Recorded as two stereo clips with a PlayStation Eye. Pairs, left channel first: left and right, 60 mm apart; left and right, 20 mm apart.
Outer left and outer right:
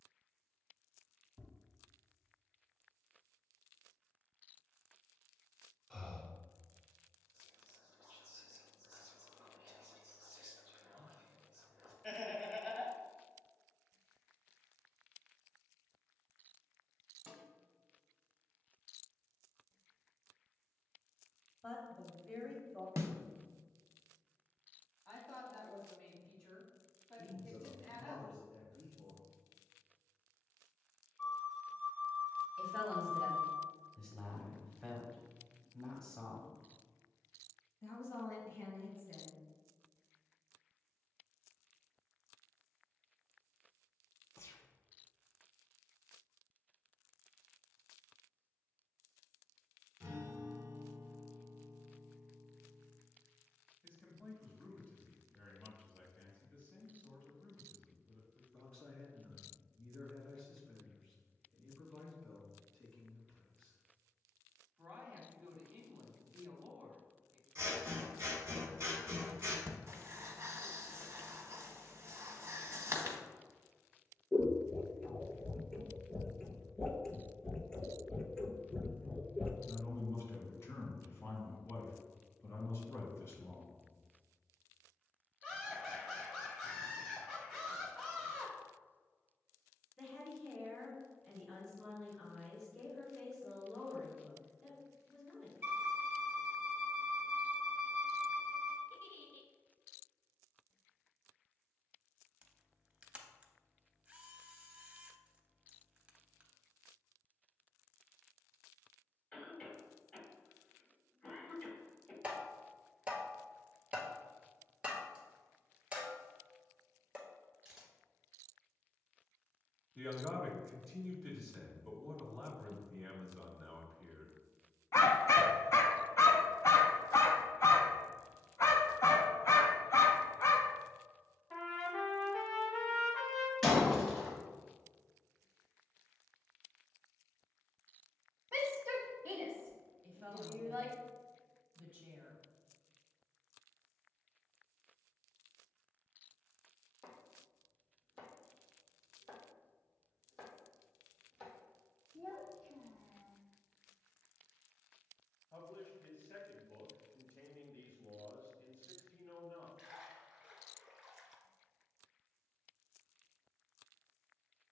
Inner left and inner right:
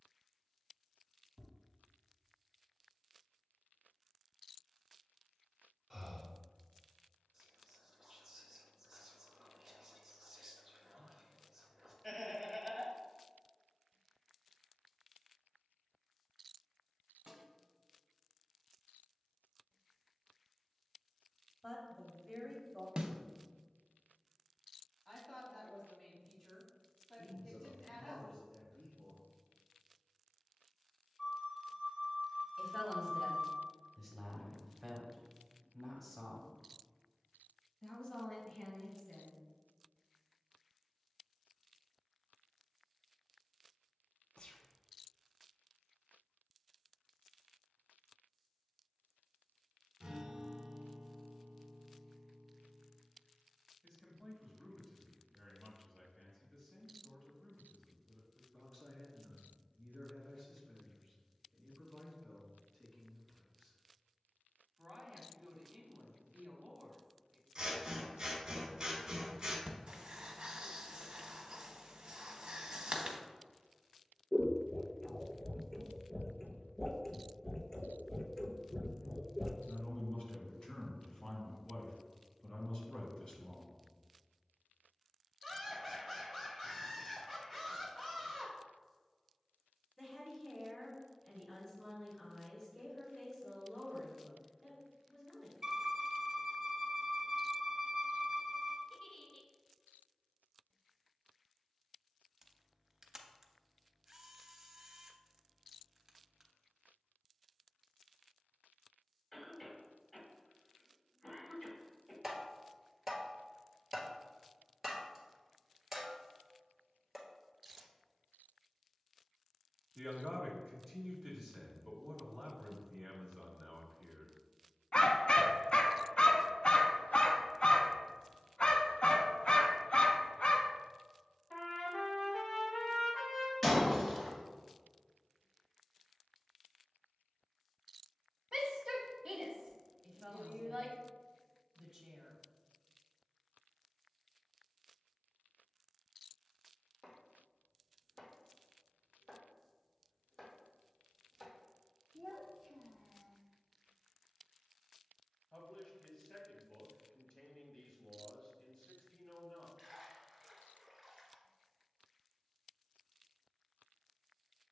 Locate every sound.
1.4 s tapping: 40° right (ahead or behind), 1.9 m
5.9 s breathing: centre (ahead or behind), 0.6 m
7.3 s whispering: 10° right (ahead or behind), 1.6 m
12.0 s laughter: centre (ahead or behind), 1.4 m
17.3 s a snare drum: 15° right (ahead or behind), 0.9 m
21.6 s a woman speaking: 15° left (ahead or behind), 1.1 m
23.0 s a snare drum: 55° right (ahead or behind), 0.5 m
25.1 s a woman speaking: 20° left (ahead or behind), 1.9 m
27.2 s a man speaking: 20° left (ahead or behind), 2.0 m
31.2 s a flute: 20° left (ahead or behind), 1.3 m
32.6 s a woman speaking: 10° right (ahead or behind), 1.7 m
34.0 s a man speaking: 10° left (ahead or behind), 1.1 m
37.8 s a woman speaking: 45° left (ahead or behind), 1.5 m
44.4 s a gunshot: 50° left (ahead or behind), 0.6 m
50.0 s a guitar: 50° right (ahead or behind), 1.2 m
53.8 s a man speaking: 25° left (ahead or behind), 1.6 m
58.5 s a man speaking: 15° left (ahead or behind), 1.7 m
64.8 s a woman speaking: 20° right (ahead or behind), 1.4 m
67.5 s scissors: 45° right (ahead or behind), 1.1 m
69.7 s breathing: 50° right (ahead or behind), 0.7 m
74.3 s scissors: 10° left (ahead or behind), 0.7 m
79.7 s a man speaking: 45° left (ahead or behind), 1.8 m
85.4 s laughter: 5° right (ahead or behind), 1.7 m
90.0 s a woman speaking: 15° left (ahead or behind), 2 m
95.6 s a violin: 30° right (ahead or behind), 0.7 m
98.9 s a giggle: 40° left (ahead or behind), 0.7 m
102.4 s a camera shutter: 20° right (ahead or behind), 0.5 m
109.3 s a cough: 15° left (ahead or behind), 1.5 m
112.2 s tapping: 20° right (ahead or behind), 1.1 m
117.7 s a camera shutter: 10° right (ahead or behind), 1.2 m
120.0 s a man speaking: centre (ahead or behind), 1.4 m
124.9 s a dog barking: 55° left (ahead or behind), 0.5 m
131.5 s a trumpet: 5° left (ahead or behind), 1.0 m
133.6 s breaking glass: 5° left (ahead or behind), 1.9 m
138.5 s a shout: 30° right (ahead or behind), 1.1 m
140.0 s a woman speaking: 25° right (ahead or behind), 1.0 m
147.0 s chopping: 10° left (ahead or behind), 1.6 m
152.1 s a child speaking: 5° left (ahead or behind), 1.3 m
155.5 s a man speaking: 35° left (ahead or behind), 1.1 m
159.8 s a splash: 10° right (ahead or behind), 0.8 m